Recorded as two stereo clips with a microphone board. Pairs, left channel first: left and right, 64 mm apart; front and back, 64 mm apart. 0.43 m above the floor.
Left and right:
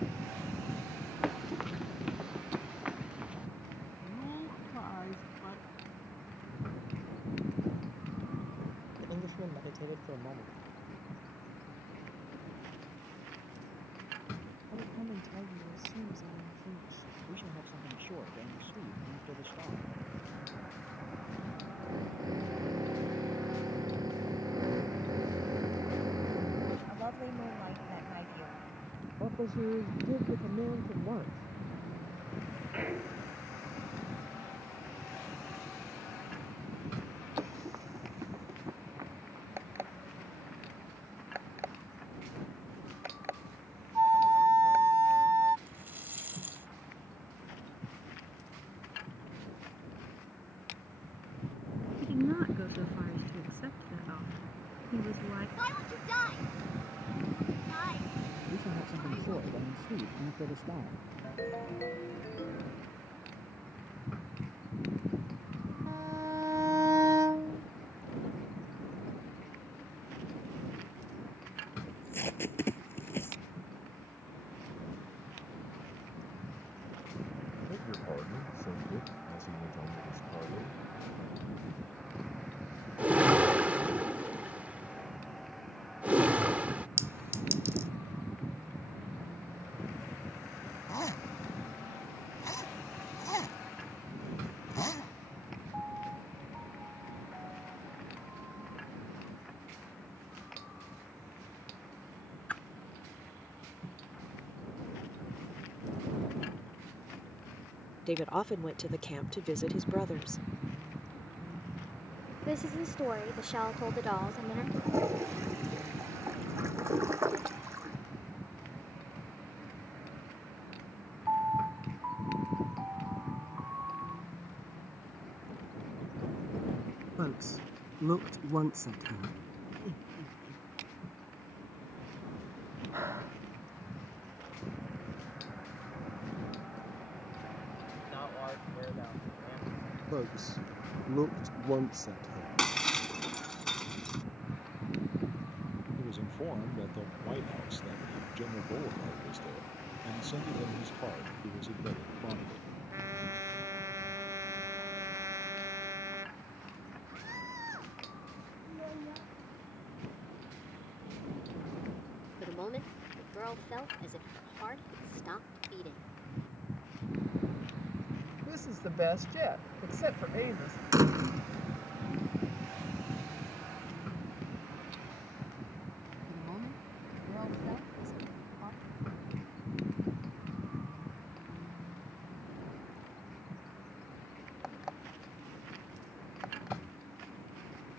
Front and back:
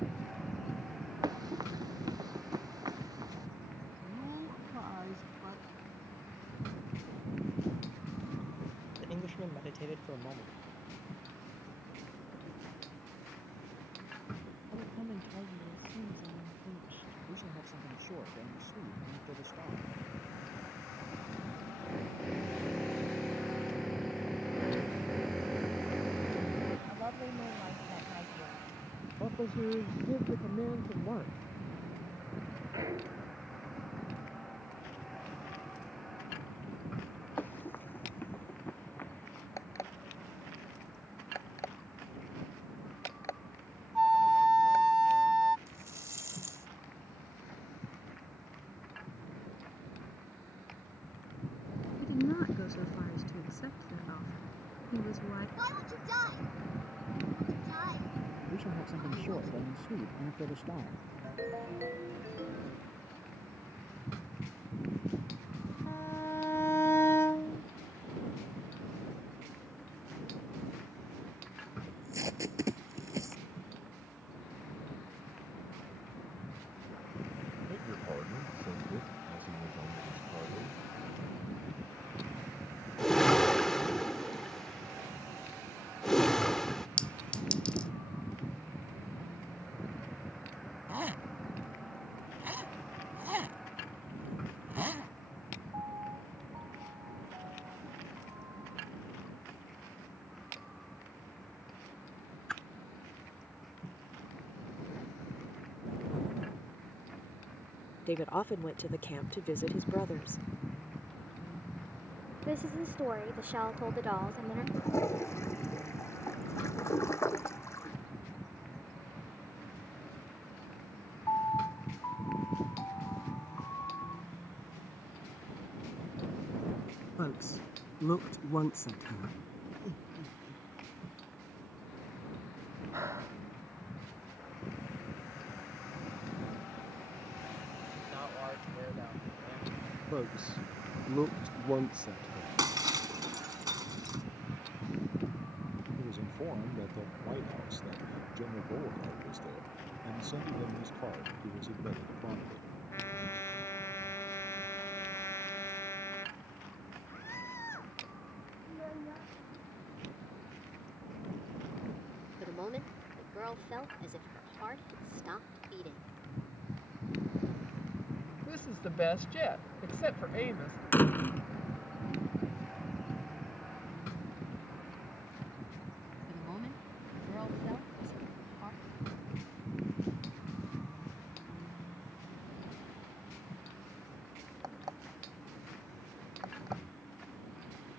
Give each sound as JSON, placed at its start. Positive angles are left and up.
{"t": 1.2, "sound": "running footsteps", "azimuth_deg": 180}
{"t": 4.0, "sound": "a woman speaking", "azimuth_deg": 140}
{"t": 9.0, "sound": "a man speaking", "azimuth_deg": -85}
{"t": 14.7, "sound": "a woman speaking", "azimuth_deg": -120}
{"t": 17.3, "sound": "a man speaking", "azimuth_deg": -150}
{"t": 21.8, "sound": "a drill", "azimuth_deg": -90}
{"t": 26.9, "sound": "a woman speaking", "azimuth_deg": -135}
{"t": 29.2, "sound": "a man speaking", "azimuth_deg": -75}
{"t": 32.7, "sound": "a clunk", "azimuth_deg": -155}
{"t": 37.4, "sound": "running footsteps", "azimuth_deg": -60}
{"t": 39.6, "sound": "an alarm clock", "azimuth_deg": -40}
{"t": 44.0, "sound": "a flute", "azimuth_deg": -110}
{"t": 45.7, "sound": "a rattle", "azimuth_deg": -145}
{"t": 52.0, "sound": "a woman speaking", "azimuth_deg": -35}
{"t": 55.6, "sound": "a shout", "azimuth_deg": 160}
{"t": 58.5, "sound": "a man speaking", "azimuth_deg": -100}
{"t": 61.2, "sound": "a ringtone", "azimuth_deg": 135}
{"t": 65.9, "sound": "a violin", "azimuth_deg": -55}
{"t": 71.9, "sound": "tape being pulled", "azimuth_deg": 145}
{"t": 77.7, "sound": "a man speaking", "azimuth_deg": 120}
{"t": 83.0, "sound": "a whoosh", "azimuth_deg": -70}
{"t": 87.0, "sound": "a clink", "azimuth_deg": -65}
{"t": 90.9, "sound": "a zipper", "azimuth_deg": 120}
{"t": 95.7, "sound": "a piano", "azimuth_deg": -160}
{"t": 102.5, "sound": "a whoosh", "azimuth_deg": 60}
{"t": 108.1, "sound": "a woman speaking", "azimuth_deg": 15}
{"t": 112.5, "sound": "a woman speaking", "azimuth_deg": -155}
{"t": 114.7, "sound": "a toilet flushing", "azimuth_deg": -45}
{"t": 121.3, "sound": "a piano", "azimuth_deg": -35}
{"t": 127.2, "sound": "a man speaking", "azimuth_deg": -50}
{"t": 129.8, "sound": "laughter", "azimuth_deg": -140}
{"t": 132.9, "sound": "breathing", "azimuth_deg": -135}
{"t": 138.1, "sound": "a man speaking", "azimuth_deg": 135}
{"t": 140.1, "sound": "a man speaking", "azimuth_deg": -110}
{"t": 142.6, "sound": "breaking glass", "azimuth_deg": 170}
{"t": 146.0, "sound": "a man speaking", "azimuth_deg": 180}
{"t": 152.9, "sound": "a trumpet", "azimuth_deg": -50}
{"t": 157.1, "sound": "a scream", "azimuth_deg": -50}
{"t": 158.7, "sound": "a child speaking", "azimuth_deg": -100}
{"t": 162.4, "sound": "a woman speaking", "azimuth_deg": 130}
{"t": 168.5, "sound": "a woman speaking", "azimuth_deg": -65}
{"t": 170.9, "sound": "a door slam", "azimuth_deg": -60}
{"t": 176.3, "sound": "a woman speaking", "azimuth_deg": -105}
{"t": 184.6, "sound": "an alarm clock", "azimuth_deg": -170}